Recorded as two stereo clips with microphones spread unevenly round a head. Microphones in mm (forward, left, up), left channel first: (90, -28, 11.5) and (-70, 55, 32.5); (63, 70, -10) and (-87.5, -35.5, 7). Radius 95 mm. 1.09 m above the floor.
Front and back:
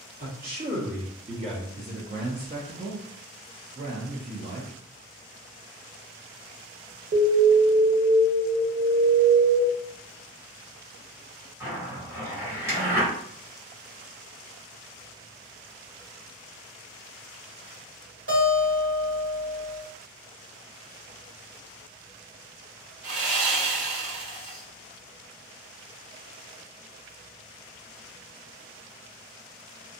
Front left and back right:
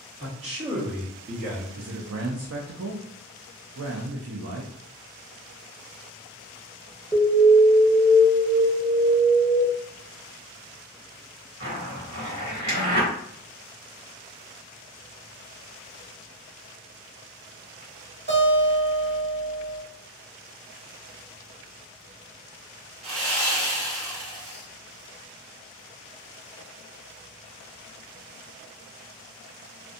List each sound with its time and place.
0.2 s a man speaking: 170° right, 1.5 m; by 1.7 s 150° right, 0.9 m
1.8 s a man speaking: 145° right, 0.5 m
7.1 s an alarm: 120° left, 0.7 m
11.6 s a zipper: 130° right, 1.2 m
18.3 s a guitar: straight behind, 1.9 m
23.0 s sawing: 155° right, 0.9 m